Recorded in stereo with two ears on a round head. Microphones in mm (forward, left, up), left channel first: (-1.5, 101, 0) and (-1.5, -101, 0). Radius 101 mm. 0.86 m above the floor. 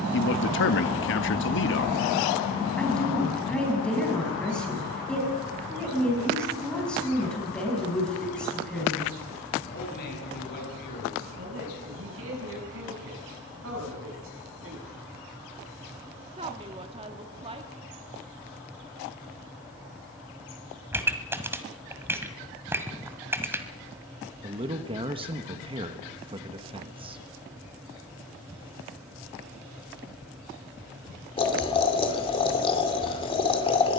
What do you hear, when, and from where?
0.1 s a man speaking: 55° left (ahead or behind), 1.6 m
2.8 s a woman speaking: 5° left (ahead or behind), 5.5 m
9.6 s a man speaking: 40° left (ahead or behind), 9.5 m
11.3 s a man speaking: 60° right (ahead or behind), 8.5 m
16.4 s a woman speaking: 25° right (ahead or behind), 1.4 m
20.9 s a pop: 10° right (ahead or behind), 1.6 m
24.4 s a man speaking: 25° right (ahead or behind), 1.3 m
31.4 s boiling: 25° left (ahead or behind), 2.5 m